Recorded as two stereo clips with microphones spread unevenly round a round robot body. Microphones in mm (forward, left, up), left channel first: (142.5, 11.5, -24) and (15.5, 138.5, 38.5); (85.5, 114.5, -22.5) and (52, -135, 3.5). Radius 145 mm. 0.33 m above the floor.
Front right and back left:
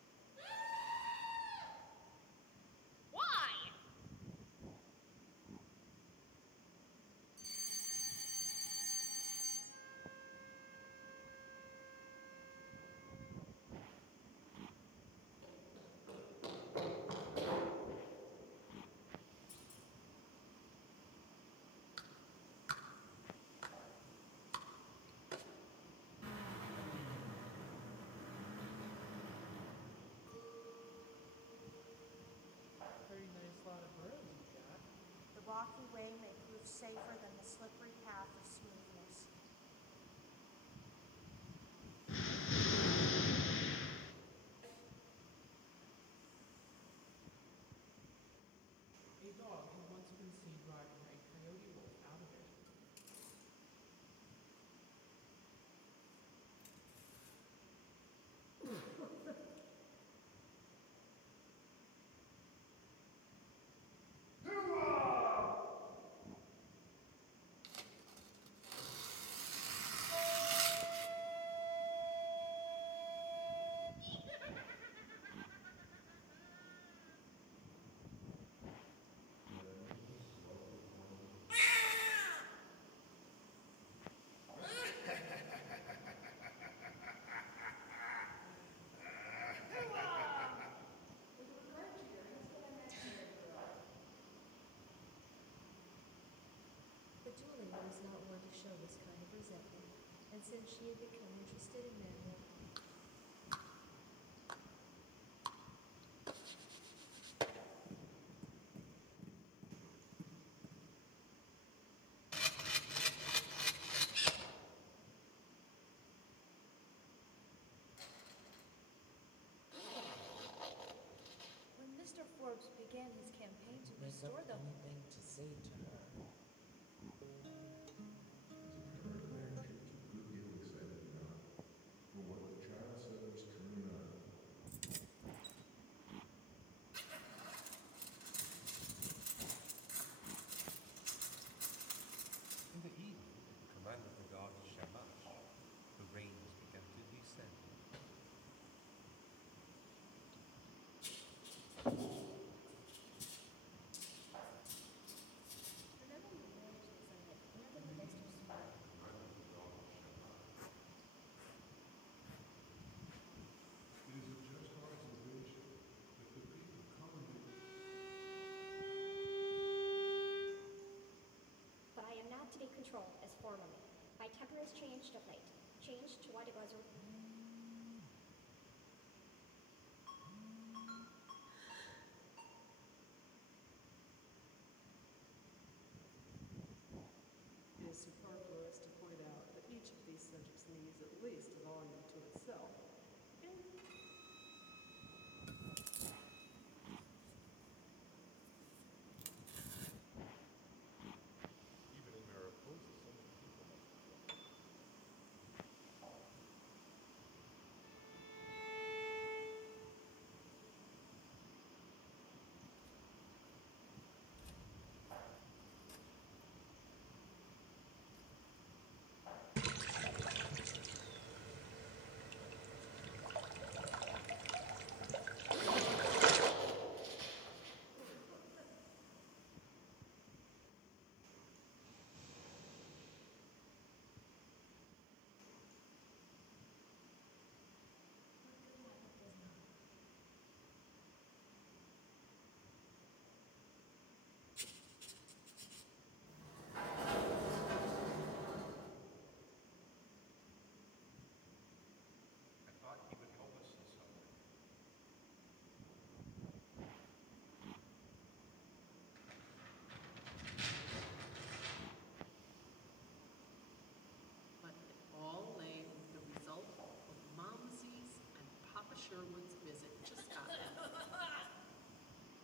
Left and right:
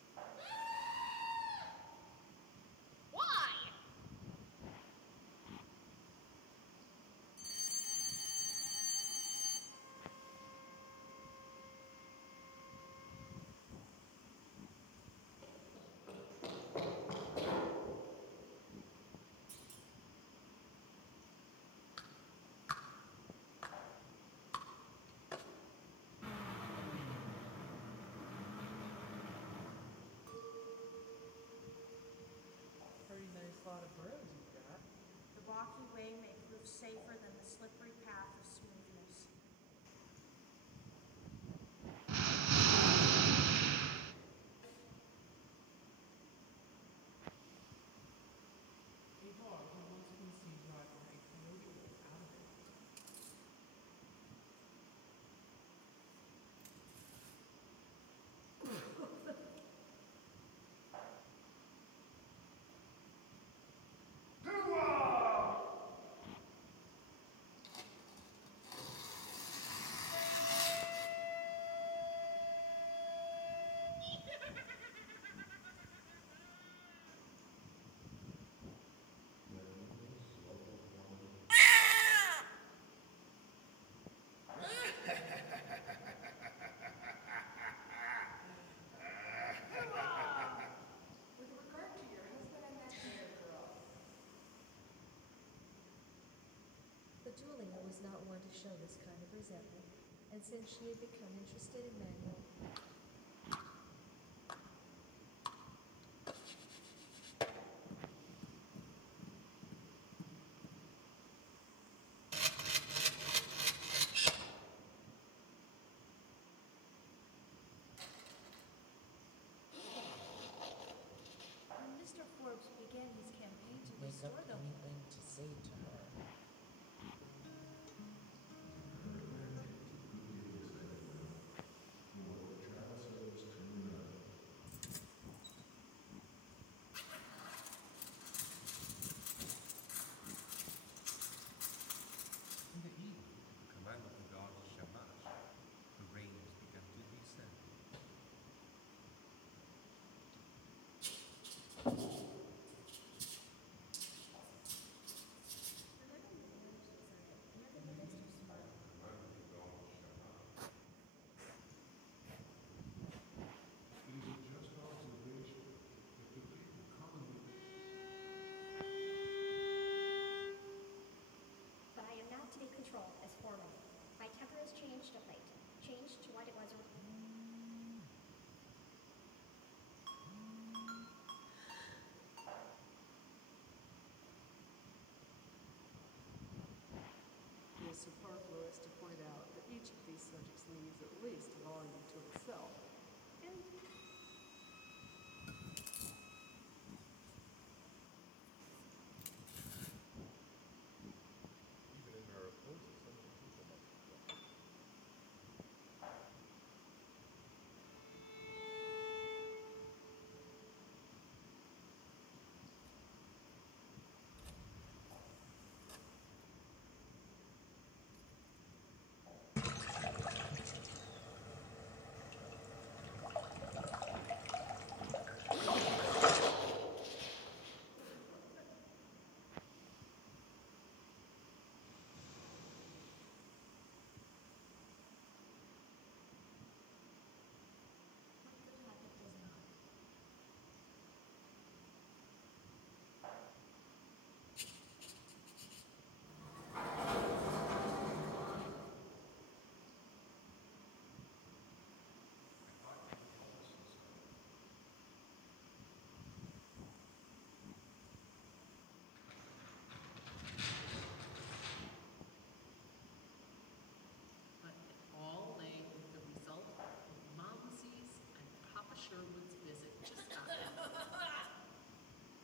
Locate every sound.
0.4 s a scream: 170° right, 6.5 m; by 1.7 s 165° right, 7.5 m
3.1 s a shout: 25° right, 0.9 m
7.4 s a fire alarm: 170° right, 2.5 m
9.7 s a flute: 95° left, 1.4 m
15.4 s running footsteps: 175° left, 7.5 m; by 17.6 s 160° left, 10 m
19.5 s a clunk: 80° right, 6.5 m
22.0 s a clap: 145° left, 1.0 m
26.2 s a drill: 170° left, 3 m
30.3 s a clink: 140° right, 1.6 m
33.1 s a woman speaking: 15° right, 1.3 m
35.4 s a woman speaking: 50° left, 1.5 m
42.1 s an explosion: 85° right, 0.7 m
44.6 s a snare drum: 95° left, 4 m
49.2 s a woman speaking: 105° left, 2.0 m
52.6 s chewing: 65° right, 6 m
58.6 s a giggle: 135° right, 1.9 m
64.4 s a shout: 130° right, 7.5 m
67.6 s tearing paper: 160° left, 0.9 m
70.1 s a flute: 100° left, 4.5 m
74.0 s laughter: 120° right, 0.8 m
79.5 s a man speaking: 170° left, 4 m
81.5 s a baby crying: 115° right, 0.7 m
84.5 s laughter: 55° right, 2.5 m
89.7 s a shout: 85° left, 2.5 m
91.4 s a woman speaking: 145° right, 6 m
92.9 s a gasp: 100° left, 4 m
97.2 s a woman speaking: 165° right, 1.1 m
102.8 s a clap: 55° left, 0.8 m
107.8 s tapping: 100° left, 2.5 m
112.3 s a camera shutter: 55° right, 1.0 m
118.0 s crumpling: 65° right, 2.5 m
119.7 s a zipper: 25° left, 2.5 m
121.8 s a woman speaking: 95° left, 1.3 m
123.6 s a woman speaking: 165° right, 0.9 m
127.2 s a guitar: 65° left, 0.7 m
128.6 s a man speaking: 95° left, 6 m
134.7 s keys jangling: 115° left, 0.5 m
136.9 s a zipper: 85° left, 5 m
142.7 s a man speaking: 80° left, 1.4 m
147.9 s a whoosh: 25° left, 1.8 m
151.0 s writing: 90° right, 4 m
156.0 s a woman speaking: 80° left, 3 m
157.8 s a man speaking: 155° left, 7 m
160.6 s footsteps: 90° right, 0.6 m; by 165.1 s 30° right, 3.5 m
164.1 s a man speaking: 165° right, 5.5 m
167.5 s a violin: 25° left, 1.5 m
172.0 s a woman speaking: 65° left, 1.1 m
176.9 s a phone buzzing: 165° right, 0.9 m
180.1 s a ringtone: 130° right, 1.8 m
181.5 s a gasp: 160° left, 7 m
187.8 s a woman speaking: 5° right, 2.5 m
193.8 s a violin: 145° left, 2.5 m
195.5 s chewing: 120° left, 1.0 m
201.9 s a man speaking: 20° right, 0.9 m
204.3 s a piano: 100° left, 1.0 m
207.8 s a violin: 110° left, 4.5 m
212.7 s keys jangling: 130° left, 1.8 m
214.3 s keys jangling: 15° right, 3 m
219.6 s a splash: 145° left, 0.5 m
225.5 s a zipper: 135° left, 4.5 m
227.9 s a giggle: 120° left, 3.5 m
231.8 s an explosion: 85° left, 8 m
238.4 s a woman speaking: 75° right, 4 m
244.6 s writing: 55° left, 1.6 m
246.3 s a sliding door: straight behind, 2.0 m
252.7 s a man speaking: 110° left, 5 m
259.1 s tearing paper: 120° left, 6.5 m
264.6 s a woman speaking: 55° left, 3 m
270.0 s a cough: 70° right, 1.5 m